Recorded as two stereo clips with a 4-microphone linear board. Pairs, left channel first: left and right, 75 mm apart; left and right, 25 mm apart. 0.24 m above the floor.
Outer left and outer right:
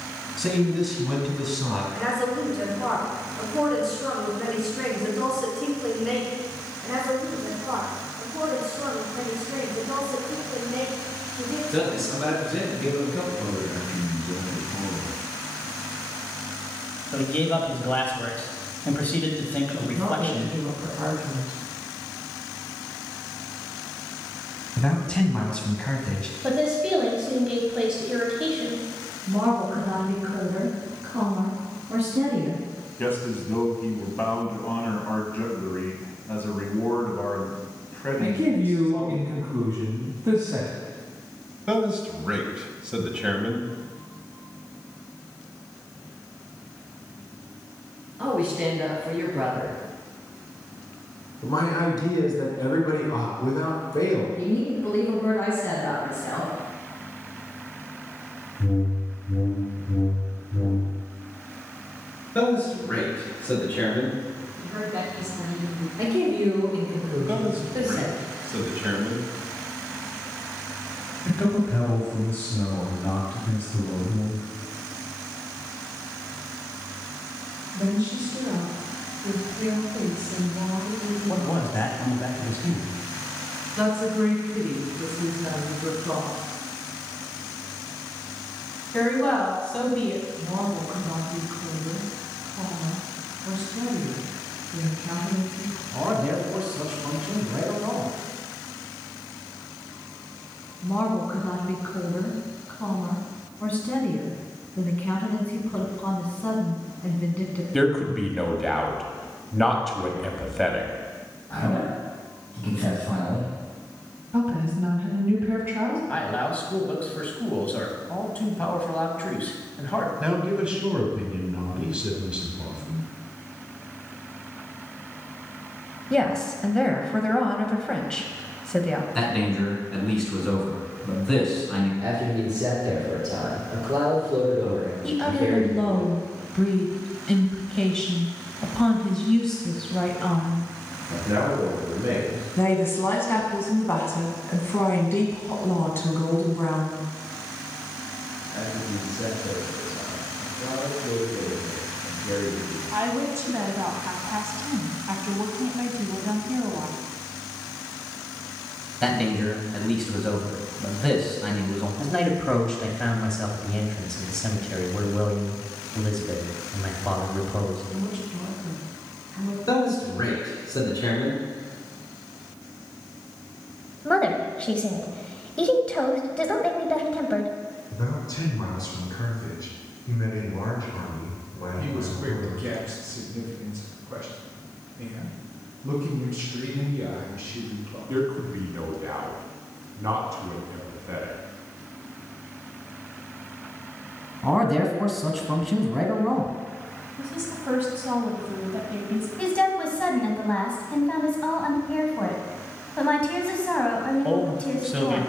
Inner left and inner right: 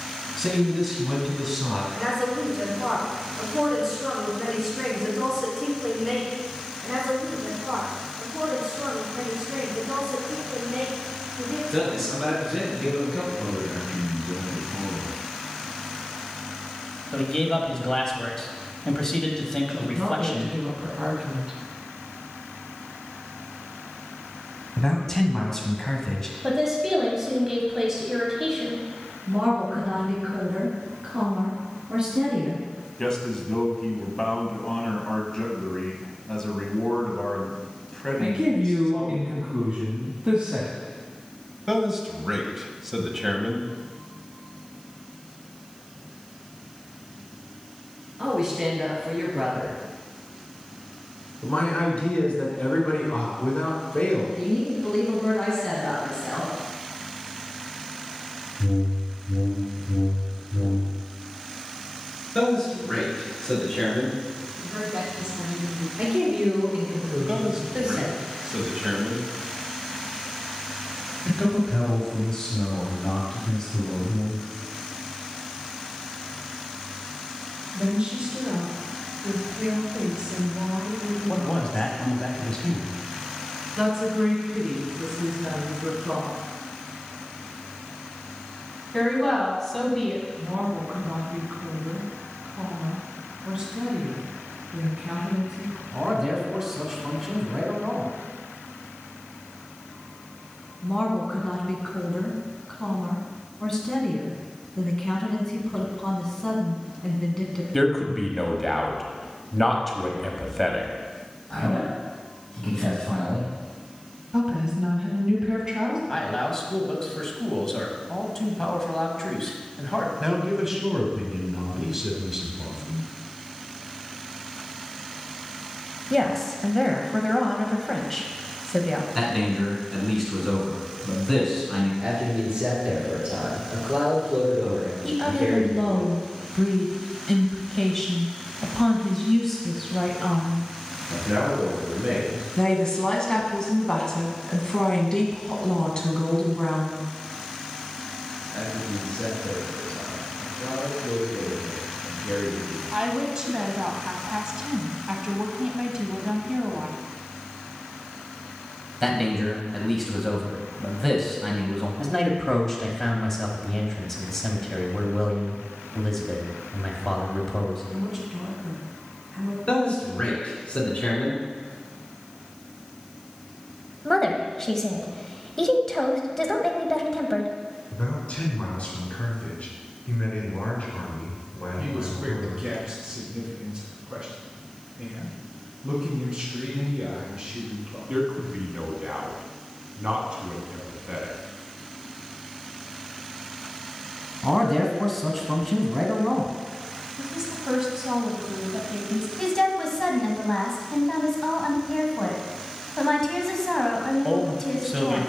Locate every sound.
0.4 s a man speaking: 5° right (ahead or behind), 1.7 m
1.9 s a woman speaking: centre (ahead or behind), 3 m
6.8 s a woman speaking: 30° right (ahead or behind), 4 m
11.7 s a man speaking: centre (ahead or behind), 3.5 m
13.4 s a man speaking: 5° left (ahead or behind), 3.5 m
17.1 s a man speaking: 20° left (ahead or behind), 1.2 m
19.7 s a woman speaking: 25° right (ahead or behind), 3 m
24.8 s a man speaking: 15° left (ahead or behind), 1.3 m
26.4 s a woman speaking: 15° right (ahead or behind), 1.2 m
29.3 s a woman speaking: 40° right (ahead or behind), 3 m
33.0 s a man speaking: 25° left (ahead or behind), 1.2 m
38.2 s a man speaking: 50° right (ahead or behind), 1.5 m
41.7 s a man speaking: 15° right (ahead or behind), 1.1 m
48.2 s a woman speaking: 20° right (ahead or behind), 3 m
51.4 s a man speaking: 65° left (ahead or behind), 2 m
54.4 s a woman speaking: 30° left (ahead or behind), 2 m
58.6 s a whoosh: 20° left (ahead or behind), 0.9 m
62.4 s a man speaking: 20° left (ahead or behind), 3.5 m
64.6 s a woman speaking: 35° right (ahead or behind), 3 m
66.0 s a man speaking: 55° right (ahead or behind), 4 m
67.3 s a man speaking: 30° right (ahead or behind), 1.3 m
71.2 s a man speaking: 30° left (ahead or behind), 1.5 m
77.7 s a woman speaking: 70° right (ahead or behind), 3.5 m
81.3 s a man speaking: 35° left (ahead or behind), 1.2 m
83.8 s a woman speaking: 20° right (ahead or behind), 3 m
88.9 s a woman speaking: 15° left (ahead or behind), 2 m
90.4 s a woman speaking: 40° right (ahead or behind), 2.5 m
95.9 s a man speaking: 25° right (ahead or behind), 1.7 m
100.8 s a woman speaking: 20° left (ahead or behind), 1.9 m
107.7 s a man speaking: centre (ahead or behind), 1.1 m
111.5 s a man speaking: 30° left (ahead or behind), 2 m
114.3 s a woman speaking: 35° right (ahead or behind), 2 m
116.1 s a man speaking: 20° left (ahead or behind), 1.4 m
120.2 s a man speaking: 15° right (ahead or behind), 1.4 m
126.1 s a woman speaking: 10° left (ahead or behind), 1.0 m
129.2 s a man speaking: 5° left (ahead or behind), 3 m
132.0 s a man speaking: 60° right (ahead or behind), 3.5 m
135.0 s a woman speaking: 5° left (ahead or behind), 1.0 m
141.1 s a man speaking: 45° right (ahead or behind), 3 m
142.6 s a woman speaking: 35° left (ahead or behind), 1.6 m
148.5 s a man speaking: 50° left (ahead or behind), 2.5 m
152.9 s a woman speaking: 35° right (ahead or behind), 1.1 m
159.0 s a man speaking: centre (ahead or behind), 1.1 m
162.0 s a man speaking: 5° left (ahead or behind), 1.1 m
167.9 s a woman speaking: 15° right (ahead or behind), 2.5 m
169.7 s a man speaking: 60° left (ahead or behind), 2.5 m
174.1 s a woman speaking: 15° left (ahead or behind), 1.0 m
177.9 s a man speaking: 60° left (ahead or behind), 2.5 m
181.8 s a man speaking: 40° right (ahead or behind), 3 m
188.1 s a man speaking: 50° right (ahead or behind), 1.7 m
194.4 s a man speaking: centre (ahead or behind), 1.3 m
197.2 s a woman speaking: 30° right (ahead or behind), 1.7 m
199.4 s a woman speaking: 15° left (ahead or behind), 1.3 m
204.2 s a man speaking: 10° right (ahead or behind), 1.0 m